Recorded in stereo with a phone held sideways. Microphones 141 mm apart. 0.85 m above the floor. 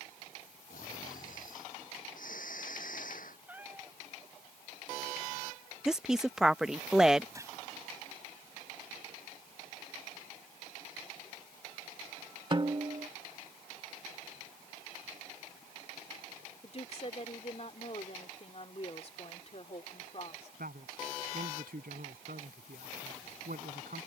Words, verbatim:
This piece of property fled. The Duke said that he did not know of anything on wheels going to Holcomb Cross. Travis, one of the two generals present at the accident, went with a company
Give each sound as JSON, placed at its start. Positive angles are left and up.
{"t": 0.7, "sound": "snoring", "side_deg": 65}
{"t": 3.5, "sound": "a cat meowing", "side_deg": -10}
{"t": 5.8, "sound": "a woman speaking", "side_deg": -5}
{"t": 7.3, "sound": "a gunshot", "side_deg": -20}
{"t": 12.5, "sound": "a snare drum", "side_deg": -35}
{"t": 16.6, "sound": "a woman speaking", "side_deg": 45}
{"t": 20.6, "sound": "a man speaking", "side_deg": -85}